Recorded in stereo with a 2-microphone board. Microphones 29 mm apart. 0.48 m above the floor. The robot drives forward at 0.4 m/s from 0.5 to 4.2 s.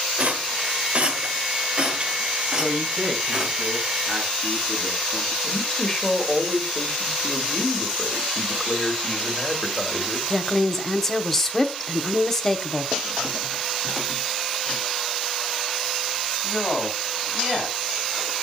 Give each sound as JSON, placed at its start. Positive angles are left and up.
{"t": 0.2, "sound": "a rattle", "side_deg": -55, "distance_m": 1.0}
{"t": 2.6, "sound": "a man speaking", "side_deg": 20, "distance_m": 3.5}
{"t": 5.4, "sound": "a man speaking", "side_deg": 25, "distance_m": 1.5}
{"t": 10.3, "sound": "a woman speaking", "side_deg": 15, "distance_m": 0.8}
{"t": 16.4, "sound": "a man speaking", "side_deg": 40, "distance_m": 3.0}